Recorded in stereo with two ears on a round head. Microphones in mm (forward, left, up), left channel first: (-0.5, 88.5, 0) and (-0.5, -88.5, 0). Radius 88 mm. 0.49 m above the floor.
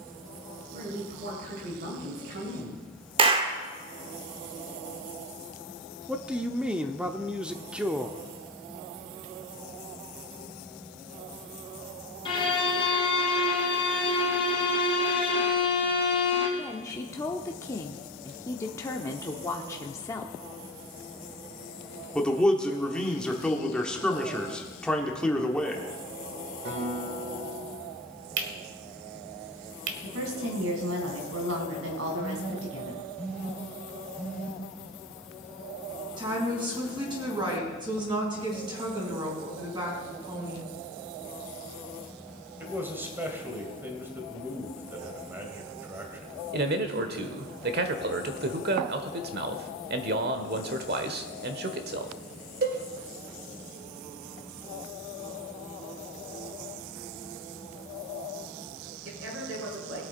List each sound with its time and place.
0.7 s a woman speaking: 55° right (ahead or behind), 3 m
3.2 s a clap: 25° right (ahead or behind), 1.1 m
6.1 s a man speaking: 5° right (ahead or behind), 0.7 m
12.2 s a violin: 25° left (ahead or behind), 3 m
16.6 s a woman speaking: 15° left (ahead or behind), 0.7 m
22.1 s a man speaking: 5° left (ahead or behind), 1.3 m
26.6 s a guitar: 60° right (ahead or behind), 5.5 m
28.4 s cutlery clinking: 65° right (ahead or behind), 1.4 m
30.0 s a woman speaking: 80° right, 3 m
32.2 s a phone buzzing: 5° left (ahead or behind), 3 m
36.2 s a woman speaking: 25° right (ahead or behind), 4.5 m
42.6 s a man speaking: 10° right (ahead or behind), 1.9 m
46.5 s a man speaking: 55° right (ahead or behind), 1.3 m
52.6 s a cowbell: 50° right (ahead or behind), 2 m
59.0 s a man speaking: 75° right (ahead or behind), 7.5 m